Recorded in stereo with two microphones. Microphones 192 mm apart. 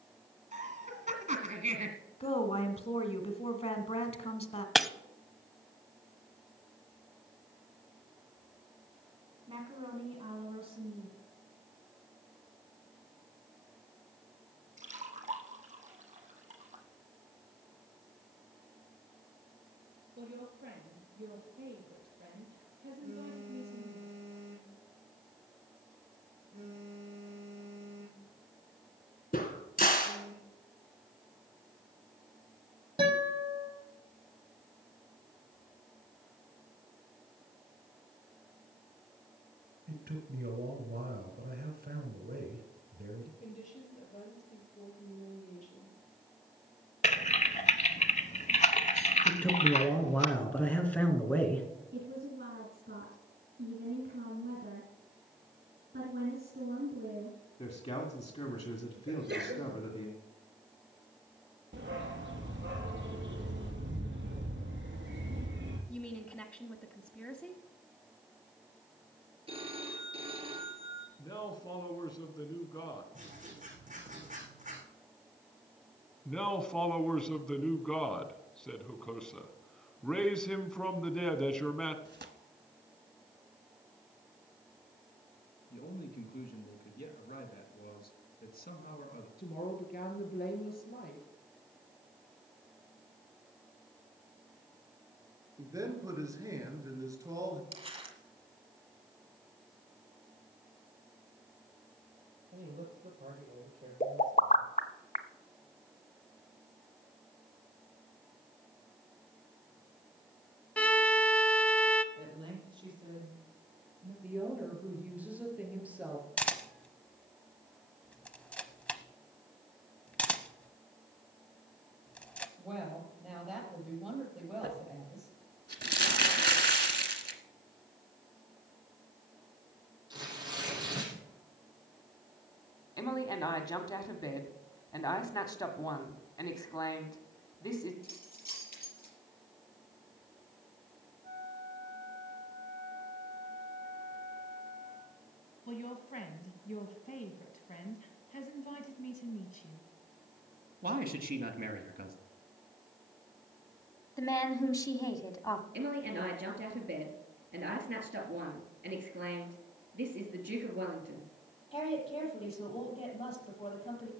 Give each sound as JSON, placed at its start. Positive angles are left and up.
{"t": 0.5, "sound": "laughter", "side_deg": -40, "distance_m": 2.0}
{"t": 2.2, "sound": "a woman speaking", "side_deg": 35, "distance_m": 1.7}
{"t": 4.8, "sound": "breaking glass", "side_deg": 0, "distance_m": 0.6}
{"t": 9.5, "sound": "a woman speaking", "side_deg": -30, "distance_m": 2.5}
{"t": 14.8, "sound": "a splash", "side_deg": -40, "distance_m": 1.1}
{"t": 20.2, "sound": "a woman speaking", "side_deg": -60, "distance_m": 6.5}
{"t": 23.0, "sound": "a phone buzzing", "side_deg": -35, "distance_m": 8.0}
{"t": 29.3, "sound": "a crack", "side_deg": 50, "distance_m": 2.0}
{"t": 33.0, "sound": "a guitar", "side_deg": -25, "distance_m": 7.5}
{"t": 39.9, "sound": "a man speaking", "side_deg": -55, "distance_m": 2.5}
{"t": 43.4, "sound": "a woman speaking", "side_deg": 40, "distance_m": 4.5}
{"t": 47.0, "sound": "typing on a keyboard", "side_deg": 40, "distance_m": 0.8}
{"t": 49.2, "sound": "a man speaking", "side_deg": 10, "distance_m": 2.5}
{"t": 51.9, "sound": "a woman speaking", "side_deg": -60, "distance_m": 3.5}
{"t": 57.6, "sound": "a man speaking", "side_deg": 35, "distance_m": 2.0}
{"t": 59.1, "sound": "a sneeze", "side_deg": -70, "distance_m": 4.0}
{"t": 61.7, "sound": "a dog barking", "side_deg": -75, "distance_m": 2.5}
{"t": 65.9, "sound": "a woman speaking", "side_deg": 10, "distance_m": 1.1}
{"t": 69.5, "sound": "a phone ringing", "side_deg": -30, "distance_m": 2.5}
{"t": 71.2, "sound": "a man speaking", "side_deg": 20, "distance_m": 2.5}
{"t": 73.1, "sound": "writing", "side_deg": -40, "distance_m": 9.0}
{"t": 76.2, "sound": "a man speaking", "side_deg": 5, "distance_m": 1.5}
{"t": 82.0, "sound": "tearing paper", "side_deg": -65, "distance_m": 1.1}
{"t": 85.7, "sound": "a man speaking", "side_deg": 55, "distance_m": 2.5}
{"t": 89.4, "sound": "a woman speaking", "side_deg": 55, "distance_m": 3.0}
{"t": 95.6, "sound": "a man speaking", "side_deg": -15, "distance_m": 3.5}
{"t": 97.7, "sound": "crumpling", "side_deg": -30, "distance_m": 2.0}
{"t": 102.5, "sound": "a man speaking", "side_deg": -45, "distance_m": 8.0}
{"t": 104.0, "sound": "a pop", "side_deg": 45, "distance_m": 0.8}
{"t": 110.8, "sound": "a violin", "side_deg": 10, "distance_m": 0.6}
{"t": 112.1, "sound": "a woman speaking", "side_deg": -25, "distance_m": 6.0}
{"t": 114.2, "sound": "a woman speaking", "side_deg": -5, "distance_m": 4.5}
{"t": 116.4, "sound": "a camera shutter", "side_deg": 5, "distance_m": 0.8}
{"t": 122.6, "sound": "a woman speaking", "side_deg": 0, "distance_m": 6.5}
{"t": 124.6, "sound": "crumpling", "side_deg": -60, "distance_m": 1.4}
{"t": 130.1, "sound": "tearing paper", "side_deg": -25, "distance_m": 4.5}
{"t": 133.0, "sound": "a woman speaking", "side_deg": 20, "distance_m": 1.6}
{"t": 138.0, "sound": "keys jangling", "side_deg": 50, "distance_m": 4.5}
{"t": 141.2, "sound": "a flute", "side_deg": -45, "distance_m": 7.5}
{"t": 145.7, "sound": "a woman speaking", "side_deg": 45, "distance_m": 1.6}
{"t": 150.8, "sound": "a man speaking", "side_deg": -55, "distance_m": 1.7}
{"t": 154.2, "sound": "a woman speaking", "side_deg": 20, "distance_m": 1.3}
{"t": 155.7, "sound": "a woman speaking", "side_deg": -70, "distance_m": 3.5}
{"t": 161.7, "sound": "a woman speaking", "side_deg": 30, "distance_m": 7.5}